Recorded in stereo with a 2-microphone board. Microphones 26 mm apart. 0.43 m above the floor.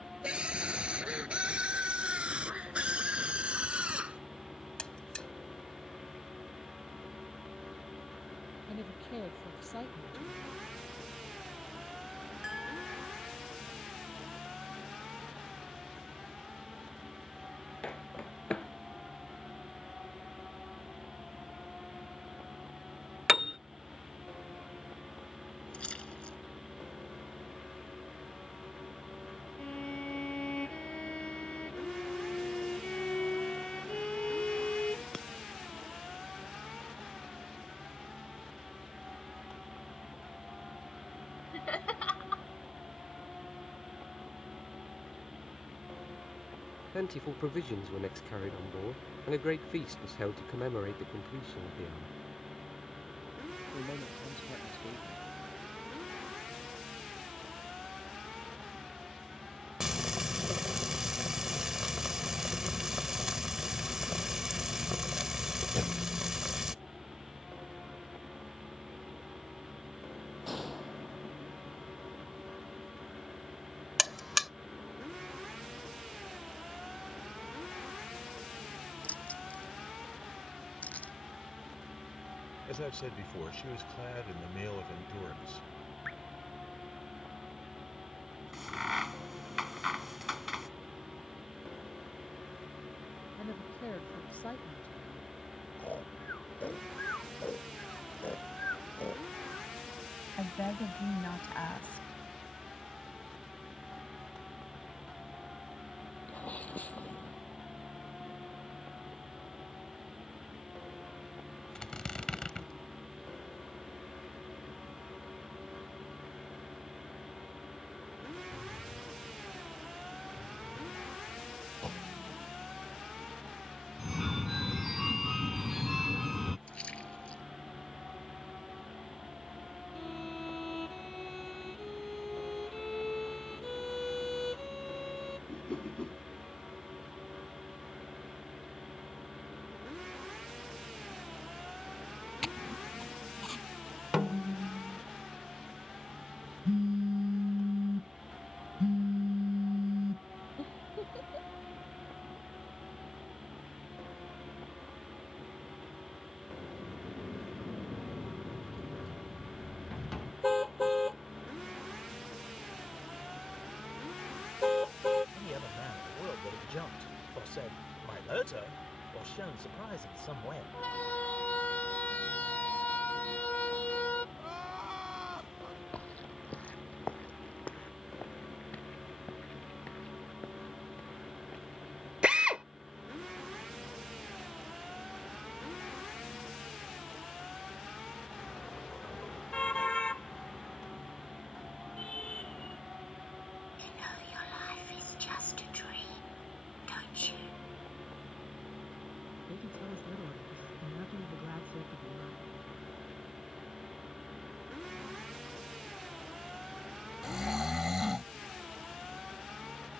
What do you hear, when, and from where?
0.2 s a scream: 45° right (ahead or behind); by 4.2 s 50° right (ahead or behind)
4.8 s a buzzer: 35° left (ahead or behind)
8.7 s a woman speaking: 10° left (ahead or behind)
12.4 s a clink: 20° right (ahead or behind)
17.8 s footsteps: 40° left (ahead or behind)
23.3 s a piano: 15° right (ahead or behind)
25.7 s a splash: 45° left (ahead or behind)
29.6 s a violin: 50° left (ahead or behind)
35.1 s breaking glass: 30° left (ahead or behind)
41.5 s laughter: 60° left (ahead or behind)
46.9 s a man speaking: 20° left (ahead or behind)
53.7 s a man speaking: 70° left (ahead or behind)
59.8 s frying: 20° right (ahead or behind)
65.8 s a clunk: 25° right (ahead or behind)
70.5 s a gunshot: centre (ahead or behind)
74.0 s a buzzer: 10° right (ahead or behind)
79.0 s keys jangling: 70° left (ahead or behind)
82.7 s a man speaking: 40° left (ahead or behind)
86.0 s dripping: 20° left (ahead or behind)
88.5 s a crack: 5° right (ahead or behind)
93.4 s a woman speaking: 65° left (ahead or behind)
95.8 s snoring: 85° left
100.4 s a woman speaking: 70° left (ahead or behind)
106.3 s a sneeze: 85° left
111.8 s a squeak: 30° left (ahead or behind)
118.5 s an explosion: 5° left (ahead or behind)
121.8 s a clunk: 30° left (ahead or behind)
124.0 s a phone ringing: 10° right (ahead or behind)
126.7 s a splash: 50° left (ahead or behind)
129.9 s a violin: 10° left (ahead or behind)
135.5 s a whoosh: 40° left (ahead or behind)
142.4 s a squeak: centre (ahead or behind)
144.1 s a snare drum: 20° right (ahead or behind)
146.7 s a phone buzzing: 30° right (ahead or behind)
150.6 s a giggle: 80° left
156.5 s a sliding door: 15° left (ahead or behind)
160.4 s a car horn: centre (ahead or behind)
165.3 s a man speaking: 45° left (ahead or behind)
170.7 s a siren: 85° left; by 174.2 s 80° left
174.3 s crying: 30° right (ahead or behind)
175.9 s footsteps: 60° left (ahead or behind); by 182.1 s 55° left (ahead or behind)
182.2 s a drill: 50° right (ahead or behind)
188.4 s a car horn: 45° left (ahead or behind)
193.8 s whispering: 65° left (ahead or behind)
199.5 s a man speaking: 75° right (ahead or behind)
207.2 s snoring: 20° right (ahead or behind)